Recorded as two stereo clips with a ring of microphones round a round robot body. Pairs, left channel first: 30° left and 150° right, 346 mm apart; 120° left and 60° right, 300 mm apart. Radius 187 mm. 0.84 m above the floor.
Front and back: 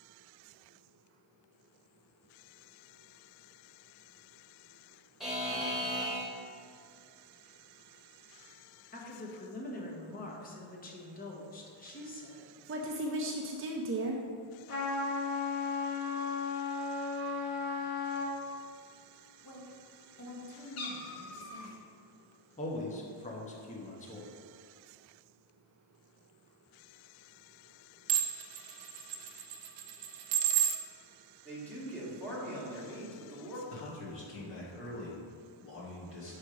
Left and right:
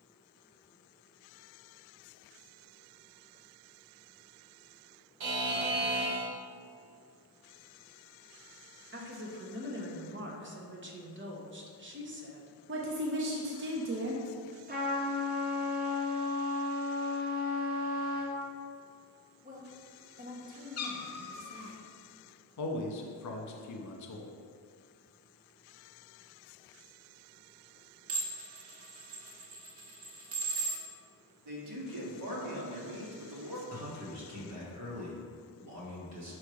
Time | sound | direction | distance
5.2 | a buzzer | 60° right | 0.8 m
8.9 | a woman speaking | 25° right | 1.1 m
12.7 | a woman speaking | 100° right | 0.5 m
14.7 | a trumpet | straight ahead | 1.8 m
19.4 | a woman speaking | straight ahead | 1.5 m
20.8 | a cat meowing | 80° left | 1.1 m
22.6 | a man speaking | 100° left | 1.1 m
28.1 | dishes clattering | 115° right | 0.5 m
31.4 | a man speaking | 55° right | 1.7 m
33.7 | a man speaking | 25° right | 2 m